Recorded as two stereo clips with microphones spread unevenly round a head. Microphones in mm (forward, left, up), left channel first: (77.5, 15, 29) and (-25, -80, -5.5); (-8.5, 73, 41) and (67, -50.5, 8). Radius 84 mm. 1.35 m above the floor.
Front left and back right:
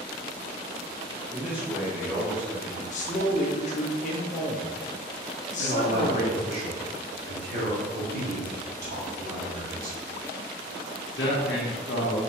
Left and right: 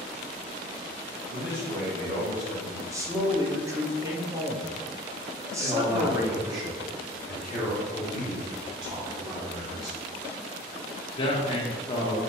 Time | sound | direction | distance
1.3 | a man speaking | 55° right | 1.6 m
2.9 | a woman speaking | 10° left | 1.7 m
5.6 | a man speaking | 125° right | 2.5 m
11.2 | a man speaking | 65° left | 1.2 m